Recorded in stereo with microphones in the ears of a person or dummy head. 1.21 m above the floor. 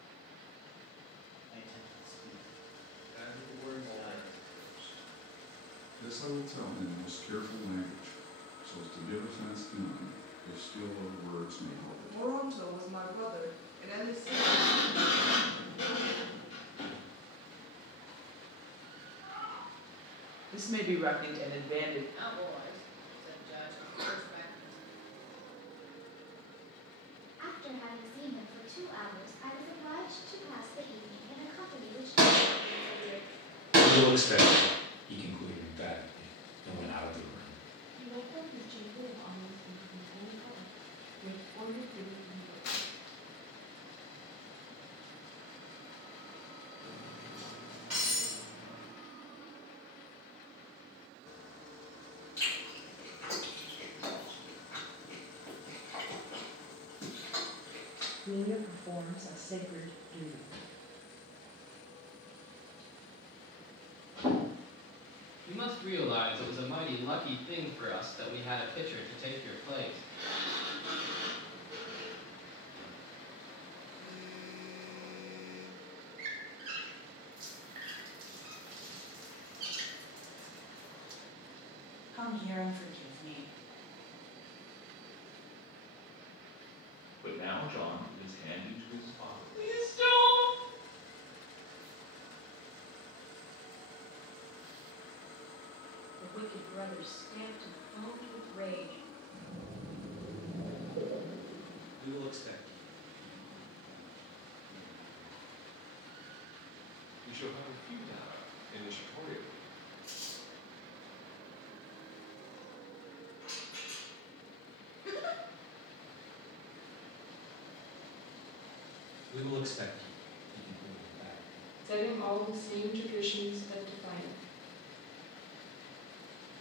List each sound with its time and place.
1.5 s a man speaking: 35° left (ahead or behind), 1.2 m
3.1 s a man speaking: 35° left (ahead or behind), 1.6 m
6.0 s a man speaking: 45° left (ahead or behind), 1.8 m
12.1 s a woman speaking: 70° right (ahead or behind), 1.4 m
14.3 s a sliding door: 40° left (ahead or behind), 0.7 m
19.2 s a cat meowing: 40° right (ahead or behind), 1.2 m
20.5 s a woman speaking: 15° right (ahead or behind), 0.5 m
22.1 s a man speaking: 5° right (ahead or behind), 1.4 m
23.8 s a sneeze: 35° right (ahead or behind), 0.8 m
27.4 s a woman speaking: 10° left (ahead or behind), 1.6 m
32.2 s a gunshot: 60° right (ahead or behind), 1.5 m
33.8 s a man speaking: 50° left (ahead or behind), 1.5 m
38.0 s a woman speaking: 15° right (ahead or behind), 1.9 m
42.6 s tearing paper: 70° left (ahead or behind), 0.5 m
46.8 s cutlery clinking: 5° right (ahead or behind), 1.6 m
52.4 s chewing: 20° left (ahead or behind), 1.6 m
58.2 s a woman speaking: centre (ahead or behind), 0.9 m
60.5 s a whoosh: 15° right (ahead or behind), 1.1 m
65.5 s a man speaking: 10° left (ahead or behind), 1.6 m
70.1 s a sliding door: 15° right (ahead or behind), 1.6 m
74.0 s a phone buzzing: 70° left (ahead or behind), 0.7 m
76.2 s a squeak: 60° right (ahead or behind), 0.7 m
82.1 s a woman speaking: centre (ahead or behind), 1.4 m
87.2 s a man speaking: 25° left (ahead or behind), 1.5 m
89.5 s crying: 35° left (ahead or behind), 1.4 m
96.2 s a woman speaking: 20° left (ahead or behind), 1.2 m
99.3 s a splash: 65° right (ahead or behind), 0.7 m
102.0 s a man speaking: 40° right (ahead or behind), 0.8 m
107.2 s a man speaking: 10° right (ahead or behind), 1.0 m
110.0 s crumpling: 30° left (ahead or behind), 1.6 m
113.4 s a rattle: 30° left (ahead or behind), 1.6 m
115.0 s a giggle: 55° left (ahead or behind), 0.5 m
119.3 s a man speaking: 20° right (ahead or behind), 1.3 m
121.8 s a woman speaking: 40° left (ahead or behind), 1.6 m